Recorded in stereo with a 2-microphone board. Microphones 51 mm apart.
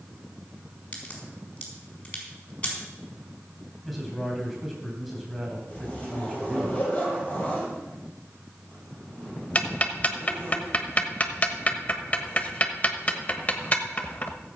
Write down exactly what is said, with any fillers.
Missus Rogers whispered Missus Rattle that she was ready.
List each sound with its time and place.
0.9 s a crack: 25° left (ahead or behind), 4 m
3.9 s a man speaking: centre (ahead or behind), 3 m
5.7 s a zipper: 25° left (ahead or behind), 7 m
9.6 s ticking: 30° left (ahead or behind), 1.2 m